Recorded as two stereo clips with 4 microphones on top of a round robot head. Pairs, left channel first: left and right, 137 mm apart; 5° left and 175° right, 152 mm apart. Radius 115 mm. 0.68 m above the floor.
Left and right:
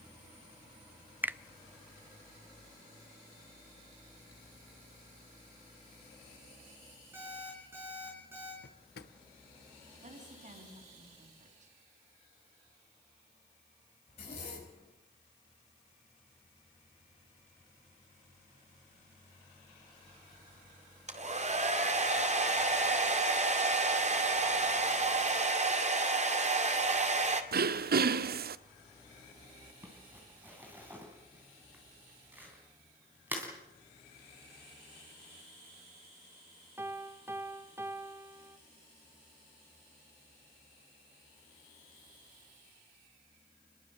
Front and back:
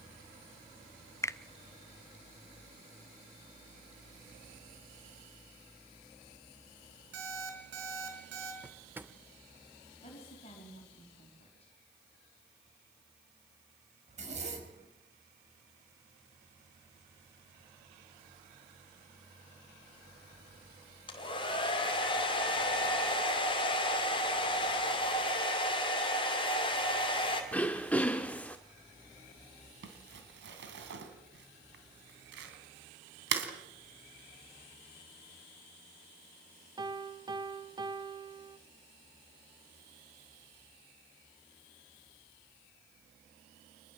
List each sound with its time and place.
1.2 s a finger snap: 35° right, 0.7 m
7.1 s an alarm clock: 170° right, 4.5 m
8.6 s a drawer: 110° left, 1.2 m
10.0 s a woman speaking: 55° right, 5 m
14.1 s a zipper: 140° left, 5.5 m
21.1 s a hair dryer: 55° right, 2.5 m
27.5 s throat clearing: 75° right, 0.7 m
29.8 s crumpling: 170° right, 3 m
36.8 s a piano: 145° right, 1.3 m